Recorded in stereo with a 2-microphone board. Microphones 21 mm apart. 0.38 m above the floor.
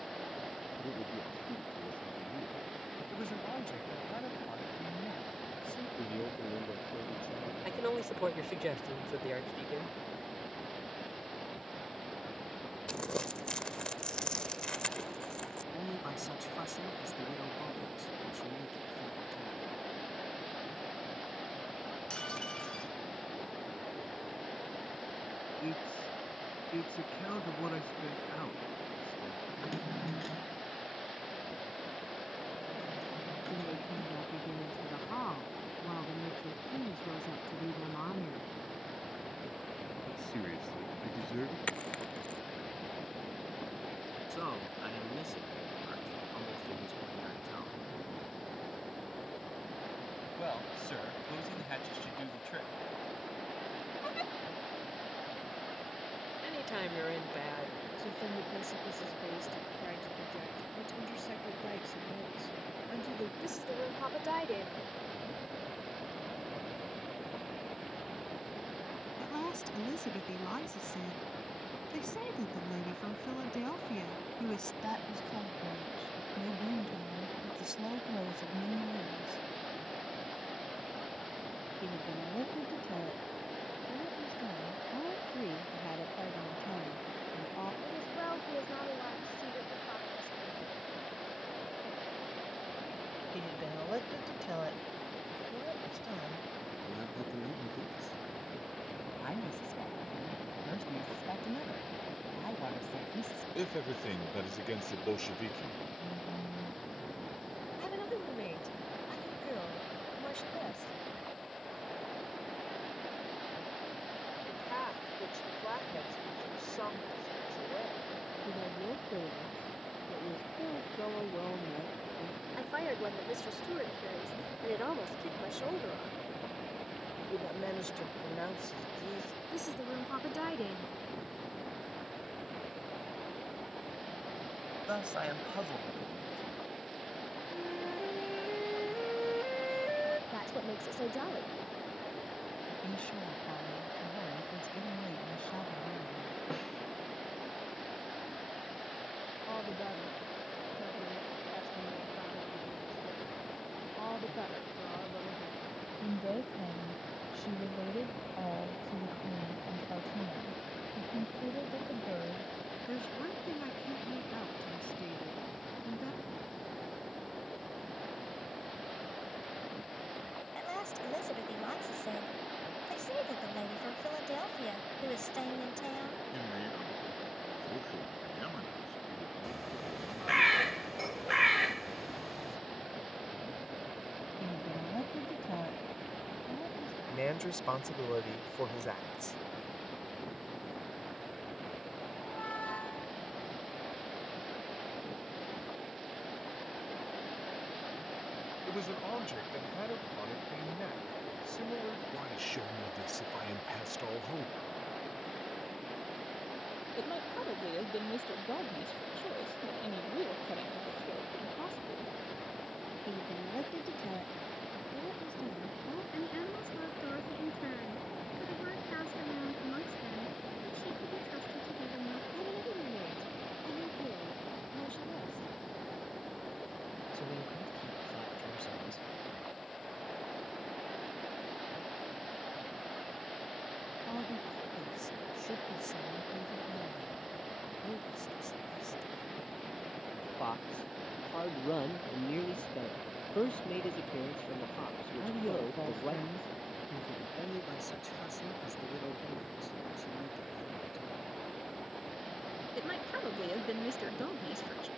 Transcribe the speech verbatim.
but it would be a foolish thing to do. It was an object that had a heart and neck. Simply the open window further charmed. I can only support your suggestion, said the Archdeacon. Only by such fussing as the widow Boggs could she make it through the town. It's... it's a count of what I spent out. When they came back again into the hall, while the Mitchell Kings rose up to do them honor. But seriously, I deserve it? So, I am missing, Arch, almost in his ordinary tone. Well, sir, closing the hatches should do the trick. Anytime you're in bad. So from the precipice's base did crags project, which intersected dikes and moats, unto the... This is the room Papa died in. At last Elizabeth Eliza said, "They say that the lady from Philadelphia, who is..." That was Coldbridge, no boom town, with the slow growth of many years. He had been elected to tell it, but before it was done, all three had had a part in the telling, and all... It is well he is not alive to see what your father has come to. He had been elected to tell it, but before it was done... You will not let them eat in peace. I may suspect one, Hearst may suspect another. Bywater said he suspected... If everything that is against the Bolsheviki. Mm-hmm. I have another roommate, a new girl, Marcia West. The path which the Flatheads use is some distance away. He had no favorites, but was still a fellow well met with... I fired one that Mister Stewart carries, and it almost kicked my shoulder off. He could not manage to pronounce his D's. This is the room Papa died in. Thus I am puzzled with arithmetic. That's what makes it so jolly. Be sure, Polly, to hurry, for it's getting late and I shall be worrying. All the better, Tedford, Esmond finally began to swear. All the better for our little game. When day came, she related all to the Queen and Troutina, who concluded that the bird... There's one thing I can't make out to be stated, and that... At last Elizabeth Eliza said, "They say that the lady from Philadelphia, who is staying in town..." In reality, social preeminence is not the one... He had been elected to tell it, but before it was... Man's responsibility for his acts. There was an object that had upon it a neck, similar... Why show me this if I am past all hope? It might probably have been Mister Galbey's for choice, had any real cutting of the throat been possible. He had been elected to tell it, but before it was done, all... And the animals loved Dorothy in turn, for the word passed around amongst them that she could be trusted to do them no... I have another roommate, a new girl, Marcia West. So when could we keep the flat to ourselves? Our bequest should be celebrated now. August is the best time. The fox, hard run and nearly spent, first made his appearance from the copse, which Adio, clothed false the right... friends, hinted the... Only by such fussing as the widow Boggarts could she make it through the town. It might probably have been Mister Galbey's for...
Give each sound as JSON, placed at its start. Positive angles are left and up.
{"t": 0.8, "sound": "a man speaking", "side_deg": 85}
{"t": 3.1, "sound": "a man speaking", "side_deg": 55}
{"t": 6.0, "sound": "a man speaking", "side_deg": 80}
{"t": 7.7, "sound": "a man speaking", "side_deg": -25}
{"t": 12.9, "sound": "crumpling", "side_deg": 40}
{"t": 15.7, "sound": "a man speaking", "side_deg": -10}
{"t": 22.1, "sound": "dishes clattering", "side_deg": 45}
{"t": 25.6, "sound": "a man speaking", "side_deg": 75}
{"t": 29.5, "sound": "a drawer", "side_deg": -5}
{"t": 33.5, "sound": "a woman speaking", "side_deg": 45}
{"t": 40.1, "sound": "a man speaking", "side_deg": 20}
{"t": 41.7, "sound": "a dropped coin", "side_deg": 65}
{"t": 44.3, "sound": "a man speaking", "side_deg": -20}
{"t": 50.4, "sound": "a man speaking", "side_deg": 45}
{"t": 54.0, "sound": "a giggle", "side_deg": 65}
{"t": 56.4, "sound": "a woman speaking", "side_deg": -5}
{"t": 58.0, "sound": "a woman speaking", "side_deg": 5}
{"t": 63.4, "sound": "a woman speaking", "side_deg": -20}
{"t": 69.2, "sound": "a woman speaking", "side_deg": 35}
{"t": 74.8, "sound": "a woman speaking", "side_deg": -35}
{"t": 81.8, "sound": "a woman speaking", "side_deg": 85}
{"t": 87.8, "sound": "a woman speaking", "side_deg": 75}
{"t": 93.3, "sound": "a woman speaking", "side_deg": -25}
{"t": 96.7, "sound": "a man speaking", "side_deg": 0}
{"t": 99.2, "sound": "a woman speaking", "side_deg": 45}
{"t": 103.5, "sound": "a man speaking", "side_deg": 20}
{"t": 106.0, "sound": "a phone buzzing", "side_deg": 65}
{"t": 107.8, "sound": "a woman speaking", "side_deg": 40}
{"t": 114.5, "sound": "a woman speaking", "side_deg": 30}
{"t": 118.5, "sound": "a woman speaking", "side_deg": 75}
{"t": 122.6, "sound": "a woman speaking", "side_deg": -25}
{"t": 127.2, "sound": "a man speaking", "side_deg": 35}
{"t": 129.5, "sound": "a woman speaking", "side_deg": -10}
{"t": 134.8, "sound": "a man speaking", "side_deg": -50}
{"t": 137.5, "sound": "a flute", "side_deg": -5}
{"t": 140.3, "sound": "a woman speaking", "side_deg": 10}
{"t": 142.7, "sound": "a woman speaking", "side_deg": 65}
{"t": 146.5, "sound": "a snare drum", "side_deg": 15}
{"t": 149.5, "sound": "a woman speaking", "side_deg": 25}
{"t": 156.0, "sound": "a woman speaking", "side_deg": 10}
{"t": 162.9, "sound": "a woman speaking", "side_deg": 65}
{"t": 170.6, "sound": "a woman speaking", "side_deg": 30}
{"t": 176.3, "sound": "a man speaking", "side_deg": 15}
{"t": 179.4, "sound": "a bird", "side_deg": -5}
{"t": 184.4, "sound": "a woman speaking", "side_deg": 55}
{"t": 187.1, "sound": "a man speaking", "side_deg": 25}
{"t": 192.2, "sound": "a squeak", "side_deg": 80}
{"t": 198.7, "sound": "a man speaking", "side_deg": 40}
{"t": 202.1, "sound": "a man speaking", "side_deg": 10}
{"t": 207.0, "sound": "a woman speaking", "side_deg": 50}
{"t": 213.1, "sound": "a woman speaking", "side_deg": 60}
{"t": 216.1, "sound": "a woman speaking", "side_deg": 75}
{"t": 222.3, "sound": "a woman speaking", "side_deg": 60}
{"t": 227.1, "sound": "a man speaking", "side_deg": 55}
{"t": 234.1, "sound": "a woman speaking", "side_deg": 25}
{"t": 240.2, "sound": "a man speaking", "side_deg": 65}
{"t": 245.2, "sound": "a man speaking", "side_deg": 40}
{"t": 247.4, "sound": "a man speaking", "side_deg": 0}
{"t": 252.8, "sound": "a woman speaking", "side_deg": -30}